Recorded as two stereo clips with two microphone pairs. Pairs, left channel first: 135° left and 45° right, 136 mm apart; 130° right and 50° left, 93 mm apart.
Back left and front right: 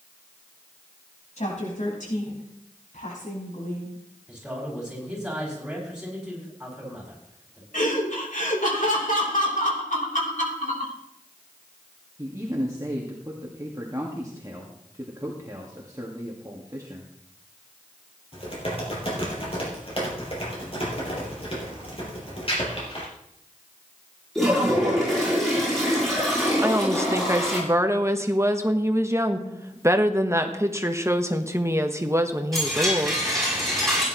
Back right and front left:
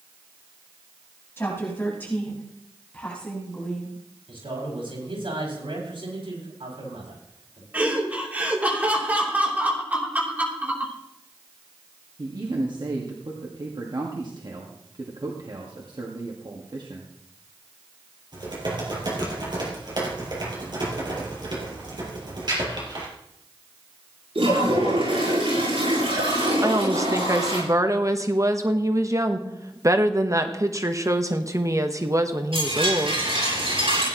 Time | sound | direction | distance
1.4 | a woman speaking | 165° left | 5.5 m
4.3 | a man speaking | 40° left | 6.5 m
7.7 | laughter | 120° left | 3 m
12.2 | a man speaking | 15° left | 1.8 m
18.3 | typing on a keyboard | 85° left | 4.5 m
24.4 | a toilet flushing | 45° left | 8 m
26.6 | a woman speaking | 15° left | 1.0 m
32.5 | a chime | 45° left | 7 m